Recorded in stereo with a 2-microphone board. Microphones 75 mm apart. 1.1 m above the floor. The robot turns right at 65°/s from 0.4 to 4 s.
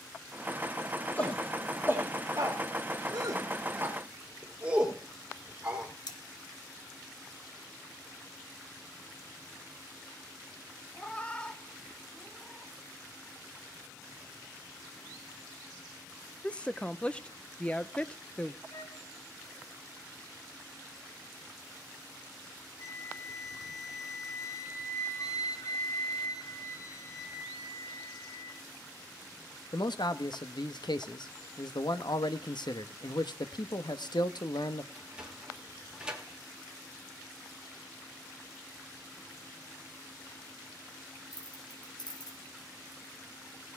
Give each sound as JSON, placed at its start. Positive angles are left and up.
{"t": 1.2, "sound": "a shout", "side_deg": 20, "distance_m": 4.0}
{"t": 6.1, "sound": "cutlery clinking", "side_deg": 70, "distance_m": 1.6}
{"t": 11.0, "sound": "a cat meowing", "side_deg": 15, "distance_m": 0.7}
{"t": 16.4, "sound": "a woman speaking", "side_deg": 15, "distance_m": 0.7}
{"t": 18.7, "sound": "a flute", "side_deg": 55, "distance_m": 3.0}
{"t": 22.8, "sound": "a flute", "side_deg": 50, "distance_m": 8.0}
{"t": 29.7, "sound": "a man speaking", "side_deg": 75, "distance_m": 1.0}
{"t": 35.0, "sound": "a sliding door", "side_deg": -10, "distance_m": 2.5}
{"t": 41.3, "sound": "keys jangling", "side_deg": 80, "distance_m": 6.0}